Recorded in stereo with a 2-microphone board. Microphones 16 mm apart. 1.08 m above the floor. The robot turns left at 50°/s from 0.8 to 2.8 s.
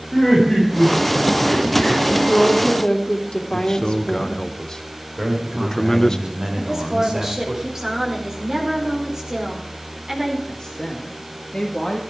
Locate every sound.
0.1 s laughter: 125° left, 5.5 m; by 1.9 s 65° left, 5.5 m
2.0 s a woman speaking: 100° left, 2.5 m; by 4.4 s 60° left, 2.5 m
3.5 s a man speaking: 35° left (ahead or behind), 0.9 m
5.2 s a man speaking: 50° right (ahead or behind), 3.5 m
6.6 s a woman speaking: 40° right (ahead or behind), 4.5 m
10.5 s a woman speaking: 30° left (ahead or behind), 1.9 m